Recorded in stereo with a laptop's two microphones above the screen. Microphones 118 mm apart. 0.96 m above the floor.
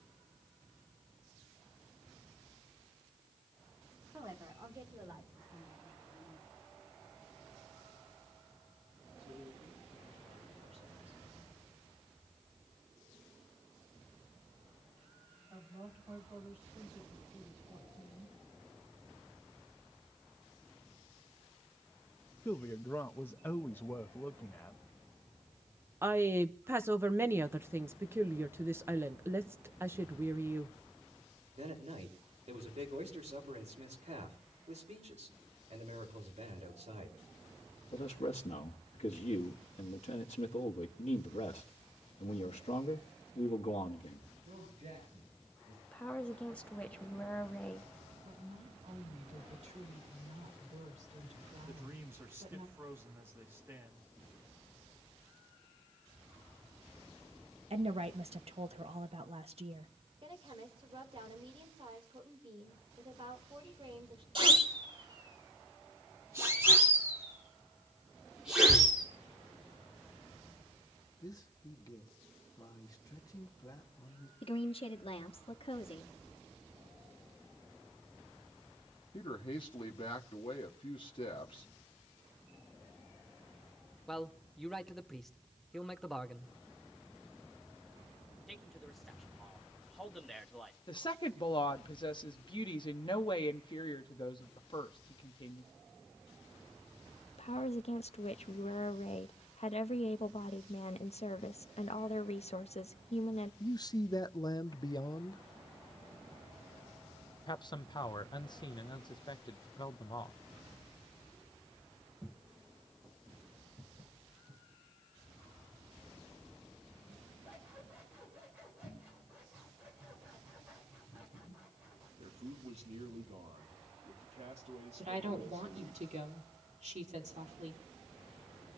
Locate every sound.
4.1 s a woman speaking: 25° right (ahead or behind), 2.5 m
9.2 s a man speaking: 60° right (ahead or behind), 4 m
15.5 s a woman speaking: 20° right (ahead or behind), 5.5 m
22.4 s a man speaking: 15° left (ahead or behind), 0.5 m
26.0 s a woman speaking: 20° right (ahead or behind), 0.8 m
31.6 s a man speaking: 70° right (ahead or behind), 4.5 m
37.9 s a man speaking: 60° left (ahead or behind), 1.6 m
44.5 s a man speaking: 80° right, 8.5 m
45.9 s a woman speaking: 10° left (ahead or behind), 1.3 m
48.2 s a woman speaking: 80° right, 3.5 m
51.7 s a man speaking: 20° right (ahead or behind), 2 m
57.7 s a woman speaking: 60° right (ahead or behind), 1.3 m
60.2 s a woman speaking: 45° right (ahead or behind), 3.5 m
64.3 s a siren: 45° right (ahead or behind), 3 m; by 69.0 s 5° right (ahead or behind), 5 m
71.2 s a man speaking: 30° left (ahead or behind), 1.6 m
74.4 s a woman speaking: 50° left (ahead or behind), 1.4 m
79.1 s a man speaking: 45° left (ahead or behind), 1.3 m
84.1 s a man speaking: centre (ahead or behind), 1.4 m
88.5 s a man speaking: centre (ahead or behind), 1.3 m
90.9 s a woman speaking: 40° left (ahead or behind), 1.1 m
97.4 s a woman speaking: 65° left (ahead or behind), 0.7 m
103.6 s a man speaking: 35° left (ahead or behind), 0.5 m
107.5 s a man speaking: 40° left (ahead or behind), 0.6 m
112.2 s footsteps: centre (ahead or behind), 1.0 m; by 118.3 s 55° right (ahead or behind), 7 m
117.4 s scissors: 15° right (ahead or behind), 8 m
122.2 s a man speaking: 65° right (ahead or behind), 2.5 m
125.0 s a woman speaking: 75° right (ahead or behind), 3 m